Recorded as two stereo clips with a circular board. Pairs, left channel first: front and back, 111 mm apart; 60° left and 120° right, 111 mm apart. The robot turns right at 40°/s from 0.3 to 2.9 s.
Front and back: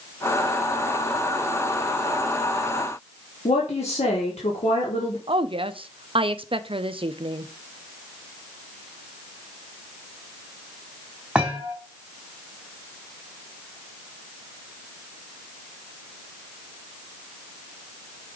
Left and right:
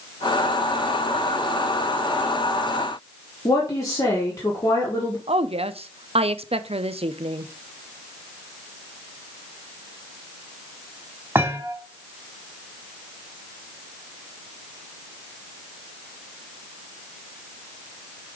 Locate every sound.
3.5 s a woman speaking: 5° left, 1.5 m
5.3 s a woman speaking: 145° right, 0.6 m
11.3 s a thud: 120° right, 1.6 m